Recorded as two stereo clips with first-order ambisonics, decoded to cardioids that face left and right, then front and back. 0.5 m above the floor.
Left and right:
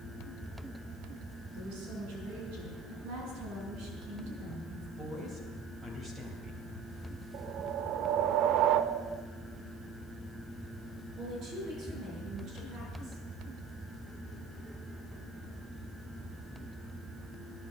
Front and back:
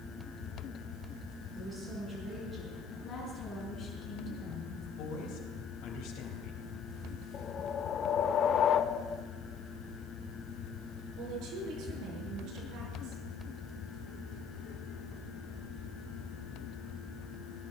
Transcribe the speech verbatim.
There was so much rage in her. Last time I wish she came to them. Boys, understand me. Only two weeks remain in which to practice.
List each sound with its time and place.
1.5 s a woman speaking: 100° right, 6.5 m
2.9 s a woman speaking: 55° right, 5 m
5.0 s a woman speaking: 20° right, 3 m
7.3 s a whoosh: 55° right, 0.6 m
11.2 s a woman speaking: 140° right, 6.5 m